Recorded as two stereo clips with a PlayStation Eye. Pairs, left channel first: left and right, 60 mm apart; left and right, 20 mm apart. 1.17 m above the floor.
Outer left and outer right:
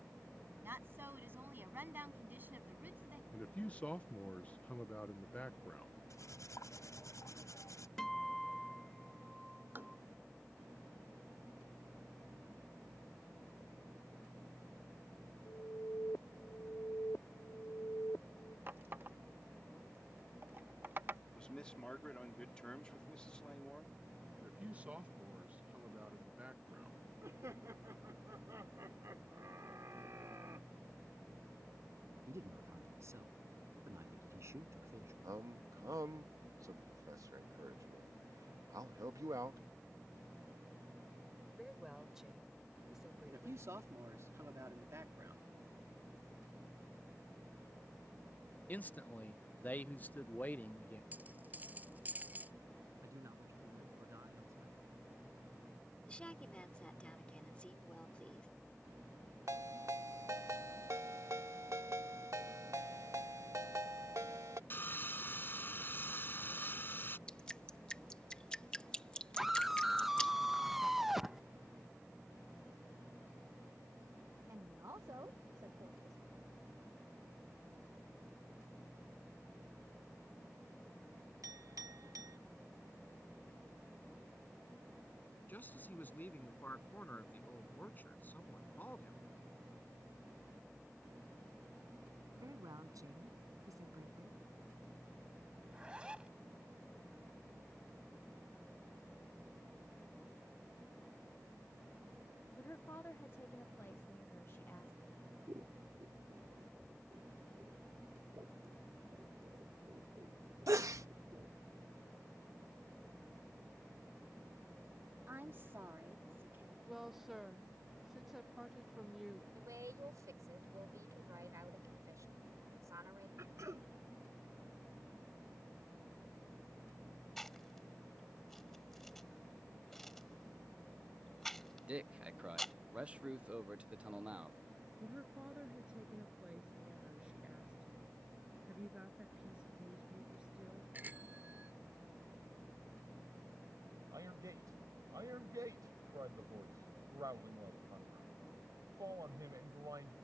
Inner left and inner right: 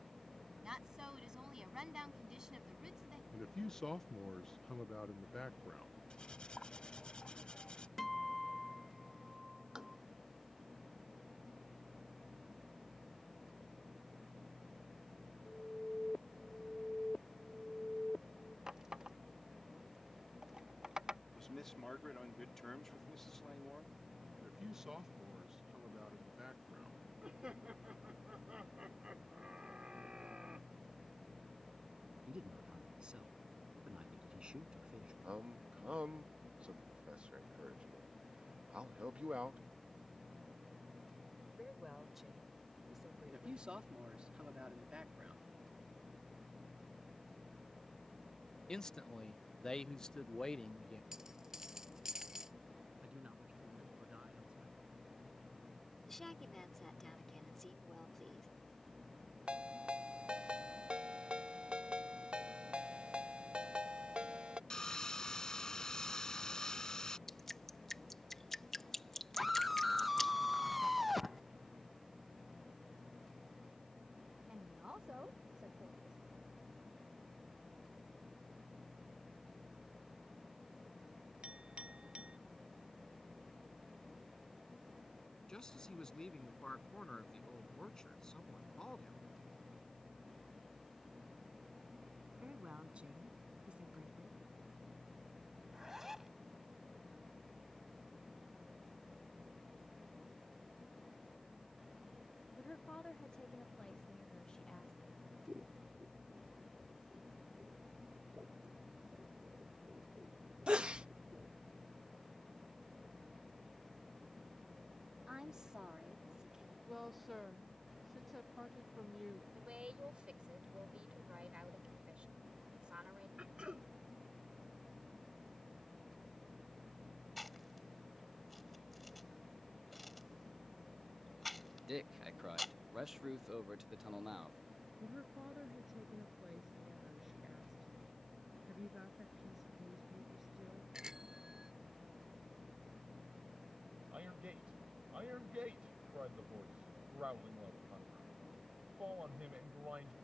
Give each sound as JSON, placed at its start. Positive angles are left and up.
{"t": 0.6, "sound": "a woman speaking", "side_deg": -40}
{"t": 3.3, "sound": "a man speaking", "side_deg": 25}
{"t": 6.1, "sound": "cutlery clinking", "side_deg": 65}
{"t": 8.0, "sound": "a guitar", "side_deg": 10}
{"t": 9.8, "sound": "tapping", "side_deg": -35}
{"t": 15.5, "sound": "an alarm", "side_deg": 75}
{"t": 18.7, "sound": "a running tap", "side_deg": -35}
{"t": 21.4, "sound": "a man speaking", "side_deg": 20}
{"t": 24.4, "sound": "a man speaking", "side_deg": -25}
{"t": 27.2, "sound": "laughter", "side_deg": -60}
{"t": 32.3, "sound": "a man speaking", "side_deg": -55}
{"t": 35.2, "sound": "a man speaking", "side_deg": -75}
{"t": 41.5, "sound": "a woman speaking", "side_deg": -10}
{"t": 43.2, "sound": "a man speaking", "side_deg": -55}
{"t": 48.7, "sound": "a man speaking", "side_deg": 30}
{"t": 51.1, "sound": "a dropped coin", "side_deg": -30}
{"t": 53.0, "sound": "a man speaking", "side_deg": -60}
{"t": 56.1, "sound": "a woman speaking", "side_deg": 20}
{"t": 59.5, "sound": "a ringtone", "side_deg": -60}
{"t": 64.7, "sound": "sawing", "side_deg": 40}
{"t": 67.3, "sound": "dripping", "side_deg": 15}
{"t": 69.4, "sound": "a scream", "side_deg": -5}
{"t": 74.5, "sound": "a woman speaking", "side_deg": -65}
{"t": 81.4, "sound": "a clink", "side_deg": -80}
{"t": 85.5, "sound": "a man speaking", "side_deg": 35}
{"t": 92.3, "sound": "a woman speaking", "side_deg": -80}
{"t": 95.6, "sound": "a zipper", "side_deg": -20}
{"t": 102.6, "sound": "a woman speaking", "side_deg": 45}
{"t": 105.5, "sound": "scissors", "side_deg": -55}
{"t": 110.7, "sound": "a sneeze", "side_deg": -65}
{"t": 115.3, "sound": "a woman speaking", "side_deg": -40}
{"t": 116.9, "sound": "a woman speaking", "side_deg": -5}
{"t": 119.5, "sound": "a woman speaking", "side_deg": -65}
{"t": 123.4, "sound": "throat clearing", "side_deg": -60}
{"t": 127.4, "sound": "chewing", "side_deg": 5}
{"t": 131.9, "sound": "a man speaking", "side_deg": -20}
{"t": 135.0, "sound": "a woman speaking", "side_deg": -15}
{"t": 140.9, "sound": "a bicycle bell", "side_deg": -35}
{"t": 144.1, "sound": "a man speaking", "side_deg": -85}